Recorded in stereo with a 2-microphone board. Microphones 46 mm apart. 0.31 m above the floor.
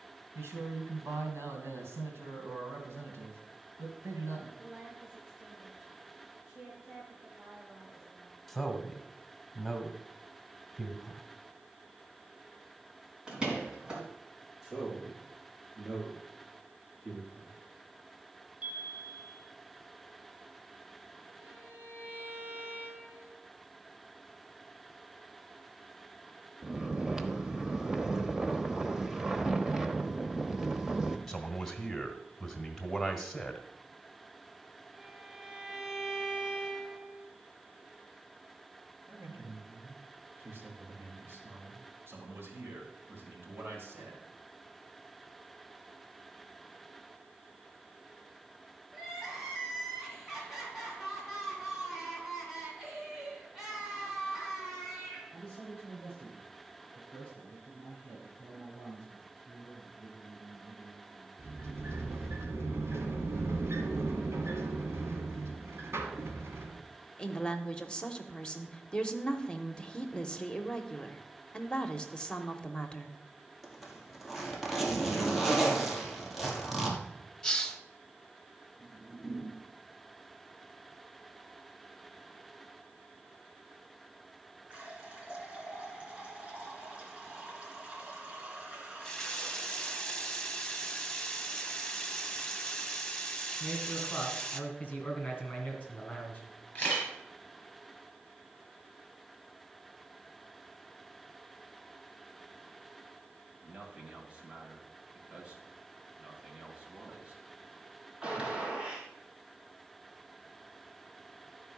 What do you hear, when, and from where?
0.3 s a man speaking: 60° right (ahead or behind), 3 m
4.6 s a woman speaking: 10° right (ahead or behind), 1.9 m
8.5 s a man speaking: 5° left (ahead or behind), 1.3 m
13.3 s a door slam: 15° right (ahead or behind), 2.5 m
14.6 s a man speaking: 10° right (ahead or behind), 5 m
18.6 s a chime: 30° right (ahead or behind), 2 m
21.4 s a violin: 35° right (ahead or behind), 1.8 m
26.6 s snoring: 10° right (ahead or behind), 0.8 m
31.3 s a man speaking: 5° left (ahead or behind), 1.4 m
35.0 s a violin: 20° right (ahead or behind), 1.0 m
39.1 s a man speaking: 50° right (ahead or behind), 2.5 m
42.1 s a man speaking: 50° right (ahead or behind), 2.5 m
48.9 s crying: 5° right (ahead or behind), 2.5 m
55.3 s a man speaking: 20° left (ahead or behind), 5.5 m
61.4 s a sliding door: 70° right (ahead or behind), 1.5 m
67.2 s a woman speaking: 20° left (ahead or behind), 0.8 m
73.6 s a zipper: centre (ahead or behind), 1.8 m
77.4 s a hiss: 15° left (ahead or behind), 0.8 m
78.8 s a whoosh: 5° right (ahead or behind), 4 m
84.7 s a running tap: 25° right (ahead or behind), 2.5 m
89.0 s a running tap: 15° left (ahead or behind), 0.8 m
93.6 s a man speaking: 30° left (ahead or behind), 2.5 m
96.8 s a camera shutter: 25° left (ahead or behind), 4 m
103.6 s a man speaking: 25° right (ahead or behind), 2.5 m
108.2 s a gunshot: 20° right (ahead or behind), 1.7 m